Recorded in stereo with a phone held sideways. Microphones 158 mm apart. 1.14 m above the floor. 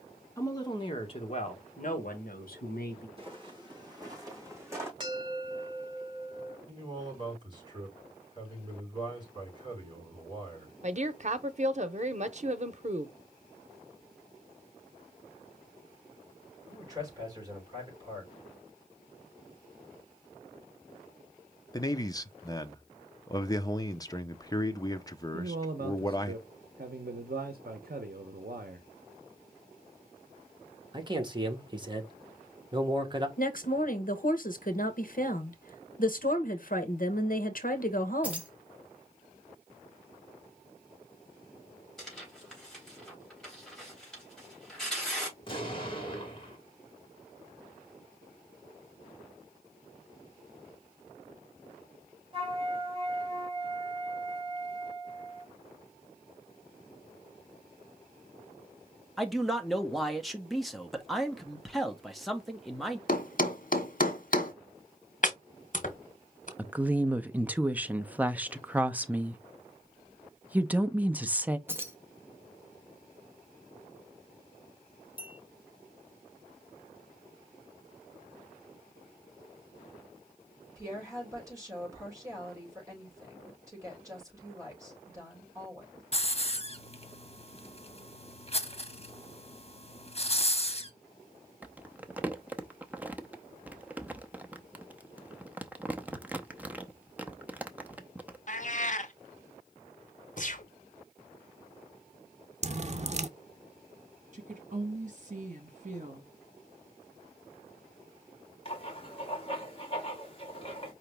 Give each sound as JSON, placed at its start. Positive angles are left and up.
{"t": 0.4, "sound": "a woman speaking", "side_deg": 20, "distance_m": 1.4}
{"t": 3.2, "sound": "footsteps", "side_deg": -35, "distance_m": 3.5}
{"t": 5.0, "sound": "a bell", "side_deg": -30, "distance_m": 1.9}
{"t": 6.7, "sound": "a man speaking", "side_deg": -30, "distance_m": 4.0}
{"t": 10.8, "sound": "a woman speaking", "side_deg": -45, "distance_m": 0.7}
{"t": 16.7, "sound": "a man speaking", "side_deg": -25, "distance_m": 4.0}
{"t": 21.7, "sound": "a man speaking", "side_deg": 25, "distance_m": 0.6}
{"t": 25.3, "sound": "a man speaking", "side_deg": -70, "distance_m": 0.7}
{"t": 30.9, "sound": "a man speaking", "side_deg": -30, "distance_m": 1.2}
{"t": 33.4, "sound": "a woman speaking", "side_deg": 60, "distance_m": 1.1}
{"t": 38.2, "sound": "keys jangling", "side_deg": -10, "distance_m": 1.9}
{"t": 42.0, "sound": "tearing paper", "side_deg": 5, "distance_m": 3.0}
{"t": 45.4, "sound": "an explosion", "side_deg": 30, "distance_m": 1.9}
{"t": 52.3, "sound": "a flute", "side_deg": -35, "distance_m": 2.0}
{"t": 59.2, "sound": "a man speaking", "side_deg": 0, "distance_m": 0.9}
{"t": 63.1, "sound": "a thud", "side_deg": 60, "distance_m": 1.0}
{"t": 65.2, "sound": "chopping", "side_deg": 55, "distance_m": 1.2}
{"t": 66.6, "sound": "a woman speaking", "side_deg": -10, "distance_m": 0.6}
{"t": 71.7, "sound": "keys jangling", "side_deg": -15, "distance_m": 1.0}
{"t": 75.2, "sound": "a bell", "side_deg": 30, "distance_m": 1.3}
{"t": 80.8, "sound": "a woman speaking", "side_deg": -20, "distance_m": 3.5}
{"t": 86.1, "sound": "a hiss", "side_deg": 40, "distance_m": 0.8}
{"t": 91.6, "sound": "crumpling", "side_deg": -10, "distance_m": 0.6}
{"t": 98.5, "sound": "a cat meowing", "side_deg": 50, "distance_m": 0.7}
{"t": 100.4, "sound": "a gunshot", "side_deg": 55, "distance_m": 0.9}
{"t": 102.6, "sound": "dripping", "side_deg": -45, "distance_m": 0.5}
{"t": 104.3, "sound": "a woman speaking", "side_deg": -50, "distance_m": 1.5}
{"t": 108.7, "sound": "writing", "side_deg": 35, "distance_m": 1.7}